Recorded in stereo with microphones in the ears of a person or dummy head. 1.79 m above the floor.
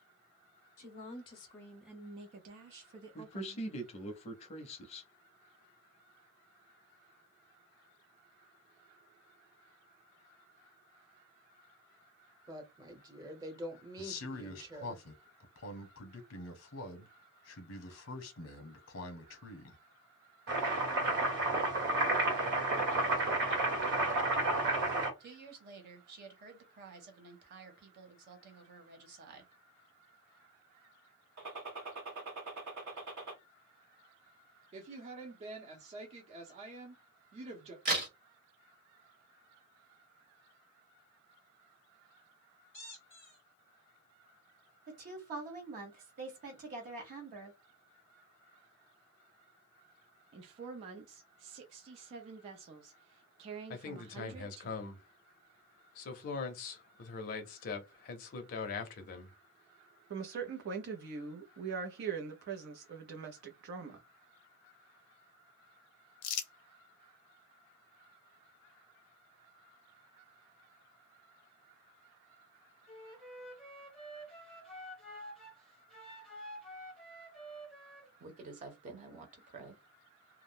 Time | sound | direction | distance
0.8 | a woman speaking | 50° left (ahead or behind) | 0.9 m
3.1 | a man speaking | 40° left (ahead or behind) | 0.7 m
12.5 | a woman speaking | 20° right (ahead or behind) | 0.9 m
14.0 | a man speaking | 75° left (ahead or behind) | 0.9 m
20.5 | chopping | 60° right (ahead or behind) | 1.4 m
25.2 | a woman speaking | 50° right (ahead or behind) | 1.1 m
31.4 | a gunshot | 45° right (ahead or behind) | 1.4 m
34.7 | a woman speaking | 30° right (ahead or behind) | 0.8 m
37.9 | a crack | 30° right (ahead or behind) | 1.6 m
42.7 | a squeak | 10° left (ahead or behind) | 1.6 m
44.9 | a woman speaking | 35° right (ahead or behind) | 1.1 m
50.3 | a woman speaking | 30° right (ahead or behind) | 0.5 m
53.7 | a man speaking | 50° left (ahead or behind) | 0.7 m
60.1 | a woman speaking | 55° right (ahead or behind) | 0.7 m
66.2 | crumpling | 75° left (ahead or behind) | 0.6 m
72.9 | a flute | 5° left (ahead or behind) | 1.0 m
78.2 | a woman speaking | 35° right (ahead or behind) | 1.0 m